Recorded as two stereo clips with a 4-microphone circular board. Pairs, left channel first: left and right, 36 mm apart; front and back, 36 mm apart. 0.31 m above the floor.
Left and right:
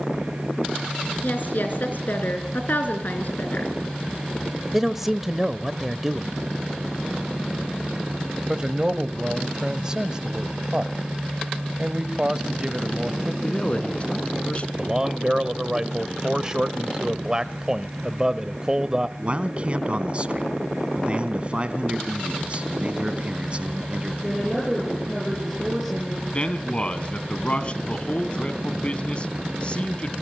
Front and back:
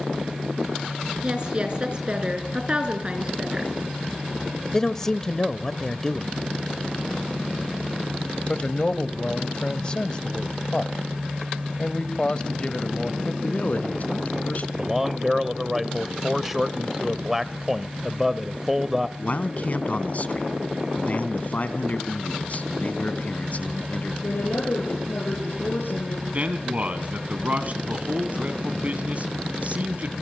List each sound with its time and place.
1.2 s a woman speaking: 120° left, 4.5 m
4.7 s a man speaking: 30° right, 1.0 m
8.5 s a man speaking: 40° right, 1.4 m
13.4 s a man speaking: 35° left, 3.5 m
14.8 s a man speaking: 110° right, 1.1 m
19.2 s a man speaking: 40° right, 2.5 m
24.2 s a woman speaking: 5° left, 8 m
26.3 s a man speaking: 140° left, 2.5 m